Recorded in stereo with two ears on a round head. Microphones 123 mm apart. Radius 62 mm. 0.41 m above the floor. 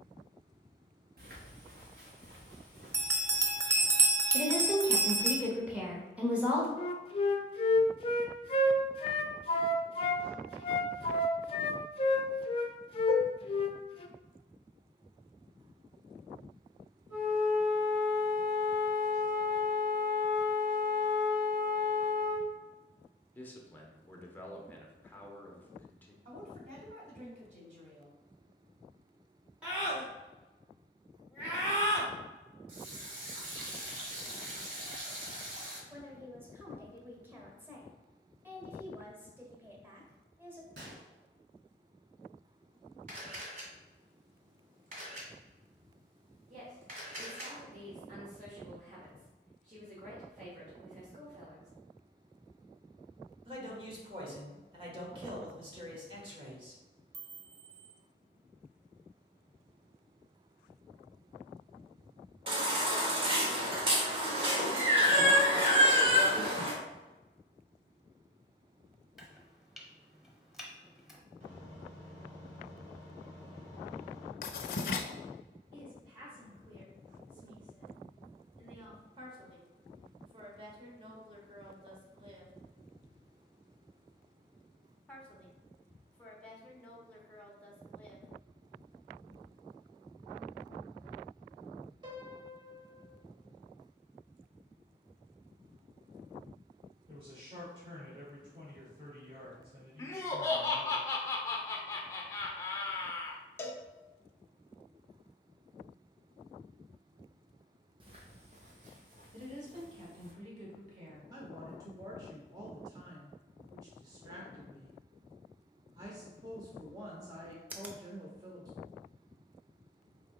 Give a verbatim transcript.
But it has been kept in pretty good repair and was all... discipline or development of power of continu- I won't forget about the drink of ginger ale. Ah! Ah! Whether he was accommodated, we cannot say. And if he was, did he pay it back? There's a... Yet, despite these unsociable habits, she was a great favourite with her schoolfellows. I don't use poison, and I don't kill with mysterious X-rays. There was a sharp turn at every twenty or thirty yards, and it each But it has been kept in pretty good repair. I wanted to watch you all the time, which distracted me. I suppose for once I called General Phillips.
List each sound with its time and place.
1.2 s footsteps: 80° right, 1.9 m; by 3.9 s 75° right (ahead or behind), 3.5 m
2.9 s a bell: 20° right (ahead or behind), 0.6 m
4.3 s a woman speaking: 10° right (ahead or behind), 1.2 m
6.8 s a flute: 40° left (ahead or behind), 0.5 m
13.1 s dishes clattering: 5° left (ahead or behind), 1.6 m
17.1 s a flute: 15° right (ahead or behind), 1.9 m
23.4 s a man speaking: 15° left (ahead or behind), 0.8 m
26.2 s a woman speaking: 55° right (ahead or behind), 2 m
29.6 s a scream: 5° right (ahead or behind), 1.1 m
32.7 s a running tap: 70° right (ahead or behind), 1.3 m
35.9 s a woman speaking: 15° right (ahead or behind), 1.2 m
40.8 s a gunshot: 85° right, 1.6 m
43.1 s a camera shutter: 60° right (ahead or behind), 1.9 m
46.5 s a woman speaking: 55° right (ahead or behind), 2 m
53.5 s a man speaking: 40° right (ahead or behind), 1.6 m
57.1 s a chime: 75° right (ahead or behind), 0.9 m
62.5 s a baby crying: 40° right (ahead or behind), 1.0 m
69.2 s chopping: centre (ahead or behind), 0.8 m
71.4 s a microwave: 55° right (ahead or behind), 1.6 m
74.4 s writing: 75° left (ahead or behind), 0.7 m
75.7 s a woman speaking: 25° right (ahead or behind), 1.7 m
79.2 s a woman speaking: 40° right (ahead or behind), 1.2 m
85.1 s a woman speaking: 10° left (ahead or behind), 1.0 m
92.0 s a piano: 35° right (ahead or behind), 0.8 m
97.1 s a man speaking: 40° right (ahead or behind), 1.7 m
100.0 s laughter: 20° left (ahead or behind), 0.8 m
103.6 s a cowbell: 15° left (ahead or behind), 0.6 m
108.0 s footsteps: 40° right (ahead or behind), 1.1 m; by 110.3 s 70° right (ahead or behind), 1.5 m
109.3 s a woman speaking: 55° right (ahead or behind), 1.6 m
111.3 s a woman speaking: 25° right (ahead or behind), 0.8 m
117.7 s a finger snap: 10° right (ahead or behind), 0.5 m